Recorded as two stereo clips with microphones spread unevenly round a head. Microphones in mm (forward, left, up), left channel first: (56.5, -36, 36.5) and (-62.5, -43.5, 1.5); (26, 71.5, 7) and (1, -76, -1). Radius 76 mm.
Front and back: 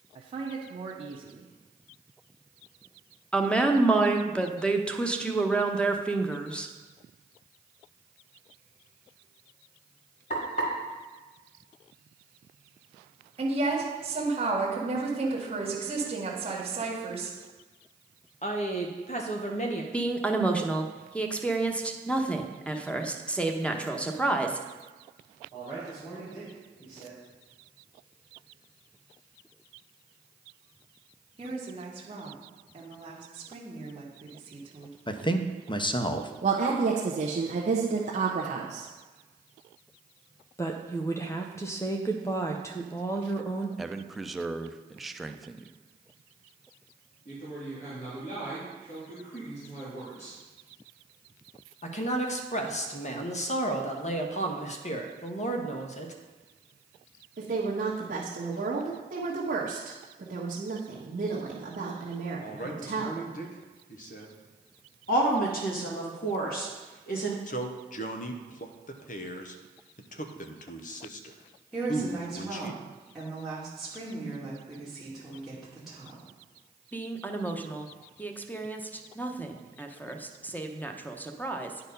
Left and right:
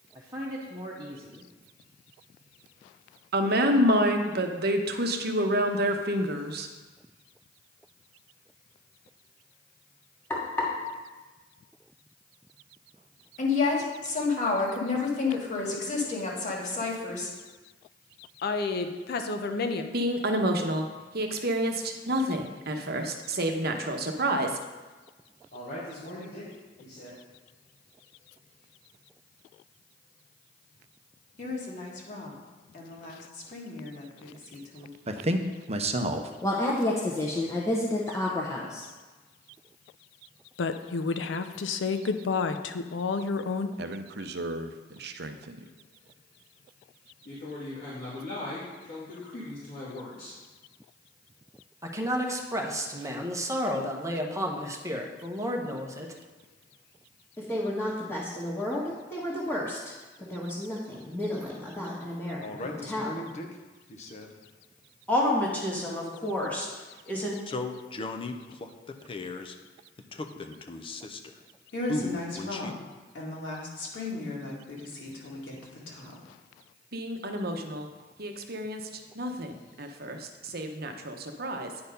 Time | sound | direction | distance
0.1 | a man speaking | 165° right | 0.9 m
3.3 | a woman speaking | 75° right | 0.9 m
10.3 | frying | 5° left | 2.5 m
13.4 | a woman speaking | 125° left | 1.9 m
18.4 | a woman speaking | 55° left | 0.8 m
19.9 | a woman speaking | 75° right | 0.9 m
25.5 | a man speaking | 60° left | 3.5 m
31.4 | a woman speaking | 130° left | 1.5 m
35.1 | a man speaking | 55° right | 0.7 m
36.4 | a woman speaking | 155° left | 0.8 m
40.6 | a woman speaking | 80° left | 0.6 m
43.8 | a man speaking | 95° right | 0.6 m
47.2 | a man speaking | 50° left | 2.5 m
51.8 | a man speaking | 30° right | 1.1 m
57.4 | a woman speaking | 155° left | 1.3 m
62.4 | a man speaking | 35° left | 1.2 m
65.1 | a woman speaking | straight ahead | 1.9 m
67.5 | a man speaking | 30° left | 0.7 m
71.7 | a woman speaking | 95° left | 2.5 m
76.9 | a woman speaking | 75° right | 0.9 m